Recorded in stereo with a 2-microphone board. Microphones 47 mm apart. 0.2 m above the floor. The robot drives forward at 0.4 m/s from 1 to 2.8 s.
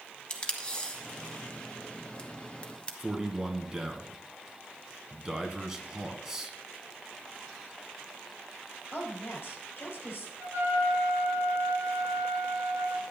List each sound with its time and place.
0.3 s tape being pulled: 25° left (ahead or behind), 1.4 m
3.0 s a man speaking: 10° right (ahead or behind), 1.6 m
8.9 s a woman speaking: 55° left (ahead or behind), 3.5 m
10.4 s a trumpet: 55° right (ahead or behind), 6.5 m